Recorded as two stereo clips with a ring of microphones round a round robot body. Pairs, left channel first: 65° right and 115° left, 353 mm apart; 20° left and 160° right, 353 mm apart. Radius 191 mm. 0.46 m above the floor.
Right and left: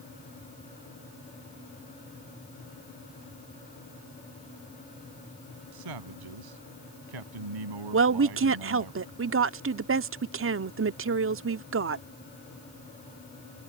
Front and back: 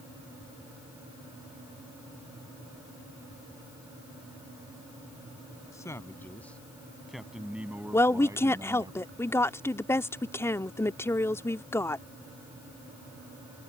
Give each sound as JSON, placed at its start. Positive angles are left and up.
{"t": 5.7, "sound": "a man speaking", "azimuth_deg": 105}
{"t": 7.9, "sound": "a woman speaking", "azimuth_deg": 100}